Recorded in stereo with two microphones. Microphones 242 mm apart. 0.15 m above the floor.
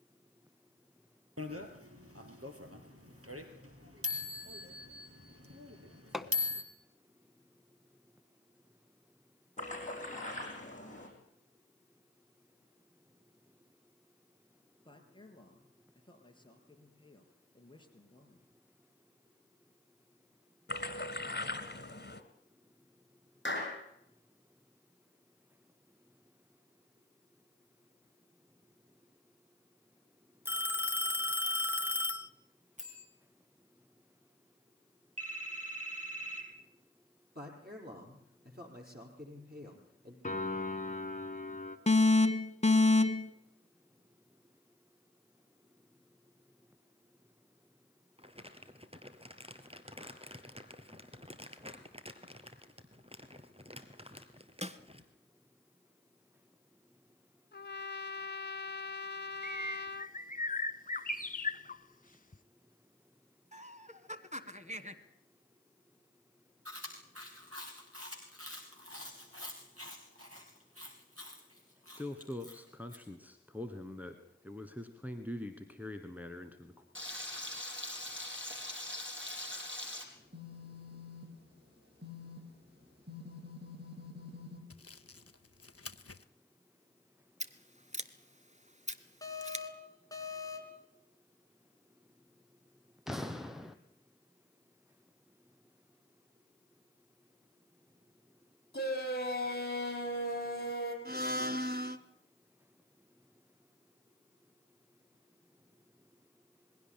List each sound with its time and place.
1.4 s a bicycle bell: 70° right (ahead or behind), 2.5 m
6.1 s hammering: centre (ahead or behind), 0.8 m
9.6 s a splash: 30° left (ahead or behind), 5 m
14.8 s a man speaking: 20° left (ahead or behind), 3 m
20.7 s a splash: 45° left (ahead or behind), 1.7 m
23.4 s a clap: 50° left (ahead or behind), 6.5 m
30.4 s a phone ringing: 10° right (ahead or behind), 1.1 m
32.8 s a bell: 30° right (ahead or behind), 3 m
35.2 s a phone ringing: 75° right (ahead or behind), 3.5 m
37.4 s a man speaking: 40° right (ahead or behind), 4.5 m
40.2 s a piano: 30° left (ahead or behind), 1.3 m
41.9 s an alarm: 30° left (ahead or behind), 1.1 m
48.2 s crumpling: 25° right (ahead or behind), 1.6 m
54.6 s a snare drum: 25° right (ahead or behind), 1.0 m
57.5 s a trumpet: 45° left (ahead or behind), 0.7 m
59.4 s a bird: 35° left (ahead or behind), 0.7 m
63.5 s laughter: 30° right (ahead or behind), 1.3 m
66.7 s chewing: 70° right (ahead or behind), 4 m
72.0 s a man speaking: 5° right (ahead or behind), 1.4 m
77.0 s frying: 50° right (ahead or behind), 4.5 m
80.2 s a phone buzzing: 45° right (ahead or behind), 5.5 m
84.7 s sawing: 75° left (ahead or behind), 0.8 m
87.4 s scissors: 30° right (ahead or behind), 0.9 m
89.2 s an alarm: 15° left (ahead or behind), 3 m
93.1 s an explosion: centre (ahead or behind), 1.5 m
98.7 s a shout: 45° left (ahead or behind), 6 m
101.0 s a blender: 40° right (ahead or behind), 1.0 m